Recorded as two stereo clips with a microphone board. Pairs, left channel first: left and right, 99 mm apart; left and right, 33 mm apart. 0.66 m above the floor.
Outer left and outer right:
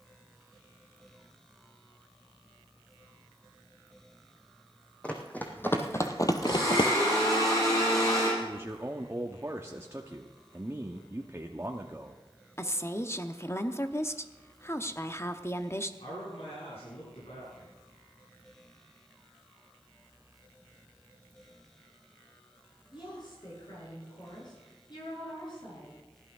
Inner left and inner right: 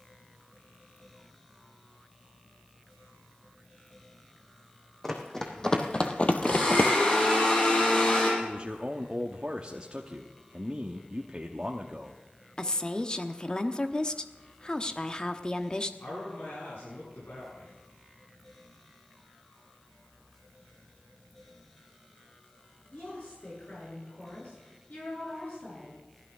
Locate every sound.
5.0 s running footsteps: 10° left (ahead or behind), 2.5 m; by 6.9 s 55° left (ahead or behind), 1.0 m
6.4 s a blender: 35° left (ahead or behind), 7 m
8.4 s a man speaking: 25° right (ahead or behind), 0.9 m
12.6 s a woman speaking: 25° left (ahead or behind), 0.9 m
16.0 s a man speaking: 80° left, 7.5 m
22.9 s a woman speaking: 50° left (ahead or behind), 8 m